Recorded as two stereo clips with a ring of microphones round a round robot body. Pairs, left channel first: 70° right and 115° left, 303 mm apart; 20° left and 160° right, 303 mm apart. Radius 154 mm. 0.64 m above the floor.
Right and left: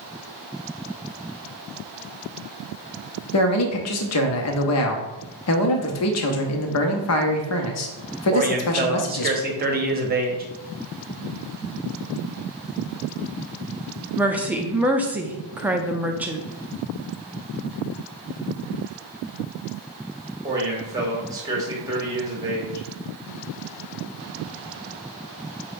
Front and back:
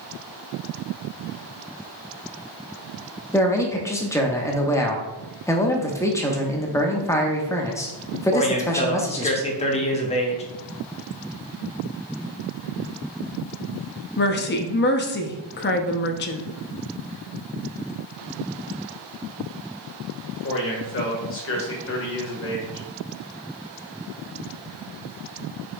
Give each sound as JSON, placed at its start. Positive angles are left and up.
{"t": 3.3, "sound": "a man speaking", "azimuth_deg": -55, "distance_m": 0.8}
{"t": 8.3, "sound": "a man speaking", "azimuth_deg": 75, "distance_m": 0.8}
{"t": 14.2, "sound": "a woman speaking", "azimuth_deg": 30, "distance_m": 0.5}
{"t": 20.4, "sound": "a man speaking", "azimuth_deg": 40, "distance_m": 1.4}